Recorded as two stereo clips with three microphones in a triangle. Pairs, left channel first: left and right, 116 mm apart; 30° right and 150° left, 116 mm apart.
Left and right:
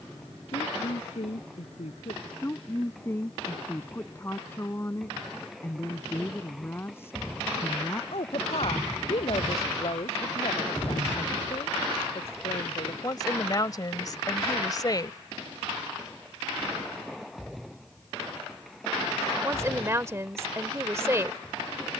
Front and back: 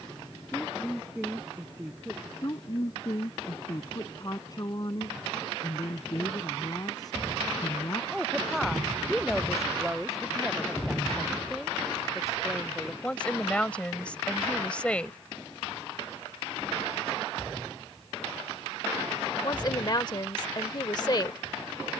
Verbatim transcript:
Don't you think if we put, don't you think if we put Pato on it and then gave it a rest, then that... Oh, Papa, you know this place. We've never had that kind of thing, exclaimed Bullock. Once in the mountains, and he was safe. Once in the mountains, and he was safe.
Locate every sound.
0.5 s a woman speaking: 60° left; by 2.3 s 80° left
2.4 s a woman speaking: 20° left
8.1 s a woman speaking: 60° left
13.0 s a woman speaking: 45° left
19.4 s a woman speaking: 40° right